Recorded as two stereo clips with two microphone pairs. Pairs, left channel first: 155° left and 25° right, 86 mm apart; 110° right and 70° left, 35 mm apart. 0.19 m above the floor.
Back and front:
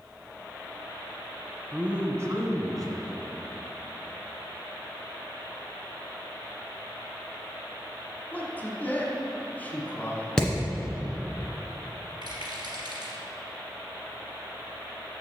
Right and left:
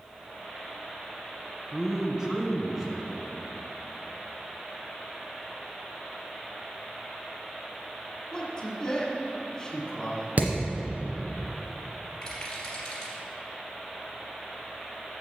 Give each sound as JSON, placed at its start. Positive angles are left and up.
{"t": 1.7, "sound": "a man speaking", "azimuth_deg": 20, "distance_m": 1.1}
{"t": 8.3, "sound": "a man speaking", "azimuth_deg": -160, "distance_m": 1.5}
{"t": 10.4, "sound": "hammering", "azimuth_deg": 80, "distance_m": 2.0}
{"t": 12.2, "sound": "a rattle", "azimuth_deg": -45, "distance_m": 2.5}